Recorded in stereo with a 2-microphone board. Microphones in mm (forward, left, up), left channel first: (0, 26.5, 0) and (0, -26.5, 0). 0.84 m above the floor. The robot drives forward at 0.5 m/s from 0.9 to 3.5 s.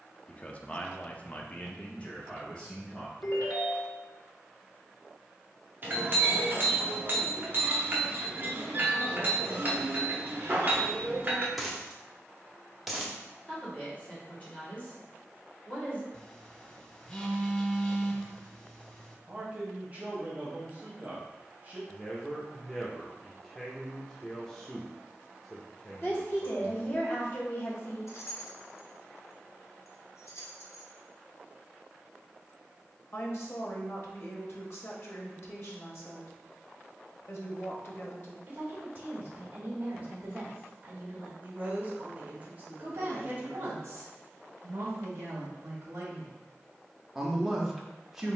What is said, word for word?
because my life might be in danger if I was seen talking. Up a bit, said Fortunatus. What is... Hearken, you children of Umsuka. Should never, never eat kangaroo tail soup, said the kangaroo. This he did a year after we had seen... I am sorry not to be able to accept your invitation, I said, as we walked together to... If I can pretend to have any merit in possess, and you neglect... He rose on the intrusive... Go back at once! And off they galloped like lightning. On the left,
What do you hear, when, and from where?
0.3 s a man speaking: 25° left (ahead or behind), 0.5 m; by 3.1 s 15° left (ahead or behind), 1.0 m
3.2 s a ringtone: 70° left (ahead or behind), 0.9 m; by 4.0 s 75° left (ahead or behind), 0.9 m
5.8 s a clink: 40° right (ahead or behind), 0.9 m
11.6 s a dropped coin: 5° right (ahead or behind), 0.8 m
13.5 s a woman speaking: 25° left (ahead or behind), 1.7 m
16.1 s a phone buzzing: 20° left (ahead or behind), 0.6 m
19.3 s a man speaking: 30° right (ahead or behind), 1.1 m
21.9 s a man speaking: 10° left (ahead or behind), 0.6 m
26.0 s a woman speaking: 45° left (ahead or behind), 1.2 m
28.1 s keys jangling: 65° left (ahead or behind), 0.7 m
33.1 s a woman speaking: 55° left (ahead or behind), 0.9 m
38.5 s a woman speaking: 30° right (ahead or behind), 1.9 m
41.4 s a woman speaking: 30° right (ahead or behind), 1.0 m
42.8 s a woman speaking: 55° right (ahead or behind), 1.2 m
47.1 s a man speaking: 5° right (ahead or behind), 0.8 m